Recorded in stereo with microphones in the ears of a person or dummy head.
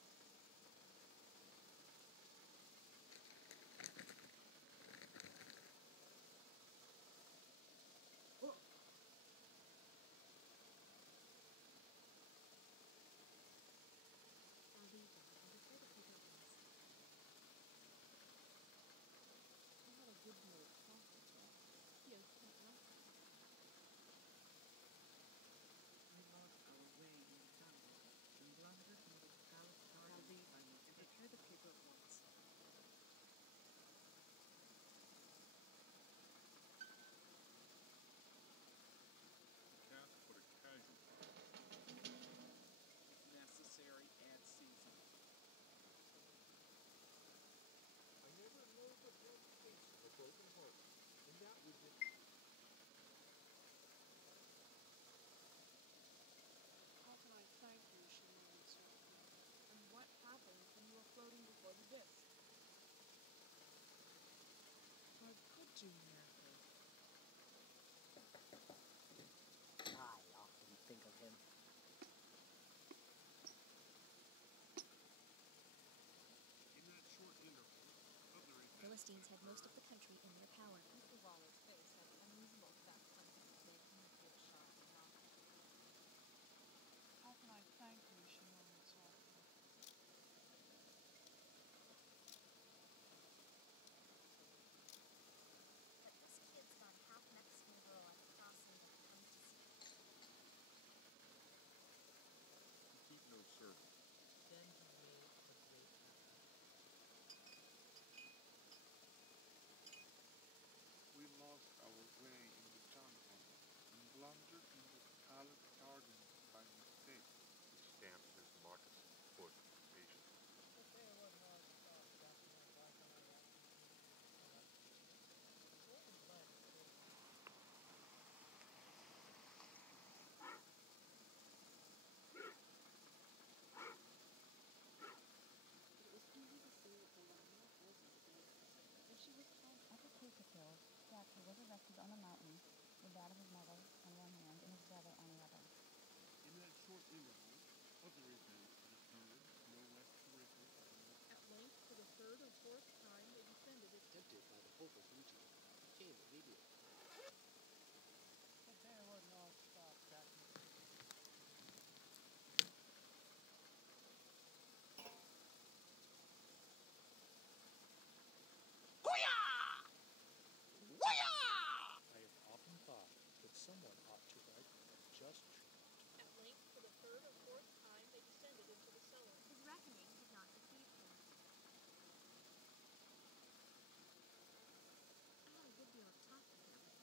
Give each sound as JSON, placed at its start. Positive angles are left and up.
{"t": 3.1, "sound": "crumpling", "side_deg": 75}
{"t": 8.4, "sound": "a shout", "side_deg": -70}
{"t": 14.7, "sound": "a woman speaking", "side_deg": 70}
{"t": 19.9, "sound": "a woman speaking", "side_deg": -40}
{"t": 26.1, "sound": "a man speaking", "side_deg": -65}
{"t": 30.1, "sound": "a woman speaking", "side_deg": 60}
{"t": 36.8, "sound": "a piano", "side_deg": -40}
{"t": 39.7, "sound": "a man speaking", "side_deg": 75}
{"t": 41.1, "sound": "knocking", "side_deg": -60}
{"t": 43.1, "sound": "a woman speaking", "side_deg": 75}
{"t": 48.2, "sound": "a man speaking", "side_deg": 55}
{"t": 52.0, "sound": "a chime", "side_deg": 50}
{"t": 57.0, "sound": "a woman speaking", "side_deg": -55}
{"t": 59.7, "sound": "a woman speaking", "side_deg": -30}
{"t": 65.2, "sound": "a woman speaking", "side_deg": 60}
{"t": 68.2, "sound": "knocking", "side_deg": 25}
{"t": 69.9, "sound": "a man speaking", "side_deg": 10}
{"t": 72.0, "sound": "a squeak", "side_deg": -55}
{"t": 76.8, "sound": "a man speaking", "side_deg": 60}
{"t": 78.7, "sound": "a woman speaking", "side_deg": -90}
{"t": 80.9, "sound": "a woman speaking", "side_deg": 30}
{"t": 87.2, "sound": "a woman speaking", "side_deg": -5}
{"t": 89.8, "sound": "a camera shutter", "side_deg": 40}
{"t": 96.0, "sound": "a woman speaking", "side_deg": 70}
{"t": 99.7, "sound": "keys jangling", "side_deg": 25}
{"t": 102.9, "sound": "a man speaking", "side_deg": 85}
{"t": 104.5, "sound": "a woman speaking", "side_deg": 90}
{"t": 107.3, "sound": "a clink", "side_deg": -40}
{"t": 111.1, "sound": "a man speaking", "side_deg": -10}
{"t": 117.7, "sound": "a man speaking", "side_deg": -10}
{"t": 120.8, "sound": "a man speaking", "side_deg": 50}
{"t": 127.0, "sound": "footsteps", "side_deg": -20}
{"t": 130.4, "sound": "a whoosh", "side_deg": 15}
{"t": 136.0, "sound": "a woman speaking", "side_deg": -35}
{"t": 139.9, "sound": "a woman speaking", "side_deg": 20}
{"t": 146.4, "sound": "a man speaking", "side_deg": -15}
{"t": 151.3, "sound": "a woman speaking", "side_deg": 55}
{"t": 154.1, "sound": "a man speaking", "side_deg": -40}
{"t": 156.7, "sound": "a zipper", "side_deg": -5}
{"t": 158.7, "sound": "a man speaking", "side_deg": -10}
{"t": 160.6, "sound": "a crack", "side_deg": 55}
{"t": 165.0, "sound": "a clunk", "side_deg": -10}
{"t": 169.0, "sound": "a shout", "side_deg": 0}
{"t": 172.1, "sound": "a man speaking", "side_deg": 35}
{"t": 176.2, "sound": "a woman speaking", "side_deg": -40}
{"t": 179.5, "sound": "a woman speaking", "side_deg": 0}
{"t": 185.5, "sound": "a woman speaking", "side_deg": 80}